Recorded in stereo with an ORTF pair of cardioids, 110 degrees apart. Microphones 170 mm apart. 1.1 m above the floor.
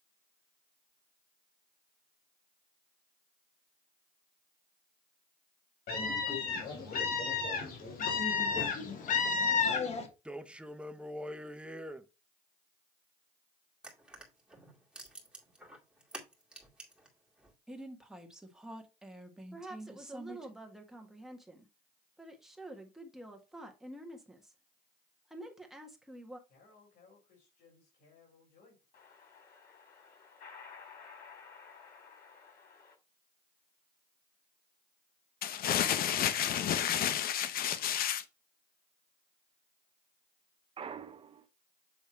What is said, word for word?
Don't you remember why you're here? Hidden pipes of hot air maintained Perhaps it was a, a little above their comprehension, but it showed a good deal of thought and earnestness. I meant to ask who he was. Carol, Carol, Christians, Carol, join.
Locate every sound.
5.9 s a scream: 65° left, 4.5 m; by 10.1 s 40° left, 1.7 m
10.2 s a man speaking: 5° right, 0.7 m
13.8 s crushing: 5° right, 2 m
17.7 s a woman speaking: 5° right, 1.9 m
19.5 s a woman speaking: 5° right, 1.6 m
26.5 s a man speaking: 65° left, 4 m
28.9 s an explosion: 70° left, 5 m
35.4 s crumpling: 60° left, 0.8 m
40.8 s a clunk: 35° right, 0.7 m